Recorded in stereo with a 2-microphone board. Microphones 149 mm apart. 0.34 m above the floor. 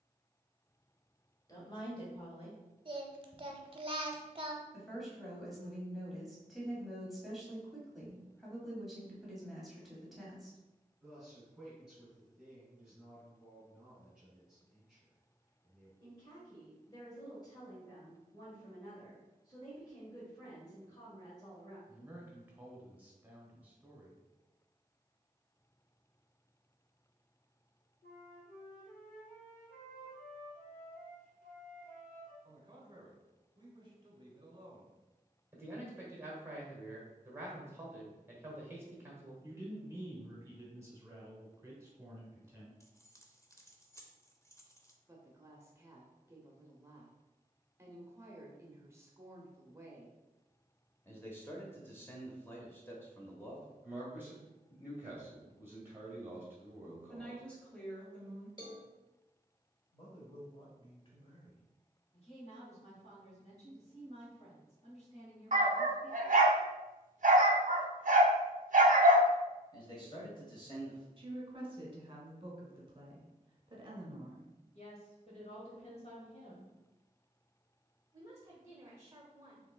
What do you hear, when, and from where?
1.5 s a woman speaking: 25° left (ahead or behind), 1.4 m; by 2.6 s 45° left (ahead or behind), 2 m
2.9 s singing: 35° right (ahead or behind), 0.6 m
4.7 s a woman speaking: centre (ahead or behind), 1.8 m
11.0 s a man speaking: 5° right (ahead or behind), 1.8 m
16.0 s a woman speaking: 25° left (ahead or behind), 1.7 m
21.9 s a man speaking: 10° right (ahead or behind), 1.4 m
28.0 s a flute: 80° left, 1.7 m
32.5 s a man speaking: 35° right (ahead or behind), 1.4 m
35.5 s a man speaking: 15° right (ahead or behind), 1.4 m
39.4 s a man speaking: 20° right (ahead or behind), 1.5 m
42.8 s keys jangling: 20° left (ahead or behind), 0.5 m
45.1 s a woman speaking: 20° right (ahead or behind), 0.8 m
51.0 s a man speaking: 15° left (ahead or behind), 1.2 m
53.8 s a man speaking: 15° right (ahead or behind), 2 m
57.1 s a woman speaking: 10° left (ahead or behind), 1.7 m
58.6 s a cowbell: 35° right (ahead or behind), 1.0 m
59.9 s a man speaking: 35° left (ahead or behind), 1.7 m
62.1 s a woman speaking: 50° left (ahead or behind), 2 m
65.5 s a dog barking: 60° right (ahead or behind), 0.6 m
69.7 s a man speaking: 30° left (ahead or behind), 1.8 m
71.2 s a woman speaking: 35° right (ahead or behind), 1.2 m
74.8 s a woman speaking: 45° left (ahead or behind), 1.3 m
78.1 s a woman speaking: 20° right (ahead or behind), 1.2 m